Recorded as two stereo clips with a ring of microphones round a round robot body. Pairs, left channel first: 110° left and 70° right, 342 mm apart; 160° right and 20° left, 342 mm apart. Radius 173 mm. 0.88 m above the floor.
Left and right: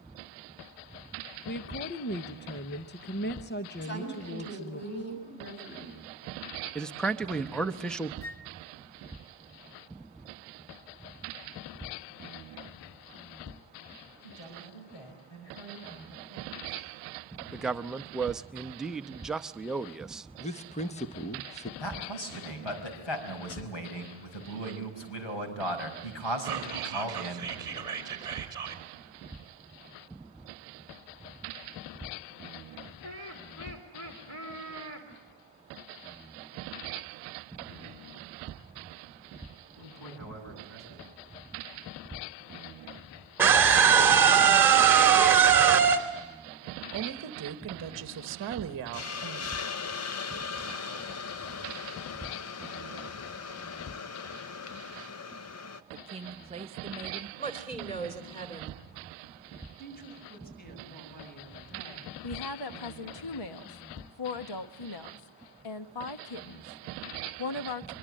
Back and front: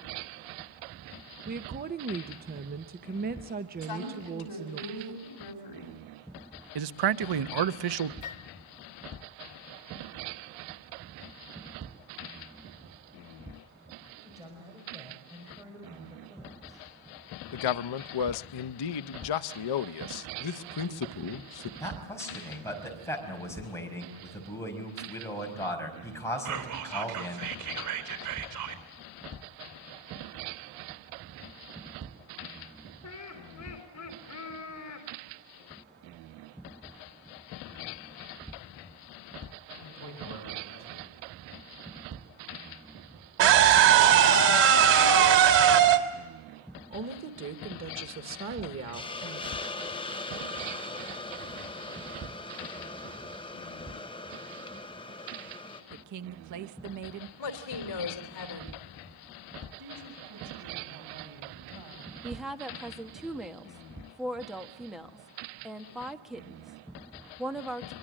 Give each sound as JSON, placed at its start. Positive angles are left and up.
{"t": 1.5, "sound": "a woman speaking", "azimuth_deg": 70, "distance_m": 0.7}
{"t": 3.8, "sound": "a woman speaking", "azimuth_deg": 175, "distance_m": 5.5}
{"t": 6.8, "sound": "a man speaking", "azimuth_deg": 25, "distance_m": 0.8}
{"t": 8.2, "sound": "a flute", "azimuth_deg": 165, "distance_m": 0.7}
{"t": 14.2, "sound": "a woman speaking", "azimuth_deg": 100, "distance_m": 5.5}
{"t": 17.5, "sound": "a man speaking", "azimuth_deg": -155, "distance_m": 0.6}
{"t": 20.4, "sound": "a man speaking", "azimuth_deg": 180, "distance_m": 0.8}
{"t": 21.8, "sound": "a man speaking", "azimuth_deg": 120, "distance_m": 5.0}
{"t": 26.4, "sound": "whispering", "azimuth_deg": 10, "distance_m": 4.5}
{"t": 33.0, "sound": "laughter", "azimuth_deg": 155, "distance_m": 3.5}
{"t": 39.8, "sound": "a man speaking", "azimuth_deg": 145, "distance_m": 8.0}
{"t": 43.4, "sound": "a scream", "azimuth_deg": 15, "distance_m": 3.0}
{"t": 46.9, "sound": "a woman speaking", "azimuth_deg": -20, "distance_m": 1.4}
{"t": 48.9, "sound": "a hiss", "azimuth_deg": 130, "distance_m": 0.7}
{"t": 55.9, "sound": "a woman speaking", "azimuth_deg": 0, "distance_m": 0.9}
{"t": 57.4, "sound": "a woman speaking", "azimuth_deg": -175, "distance_m": 3.5}
{"t": 59.8, "sound": "a woman speaking", "azimuth_deg": 50, "distance_m": 6.5}
{"t": 62.2, "sound": "a woman speaking", "azimuth_deg": 110, "distance_m": 1.2}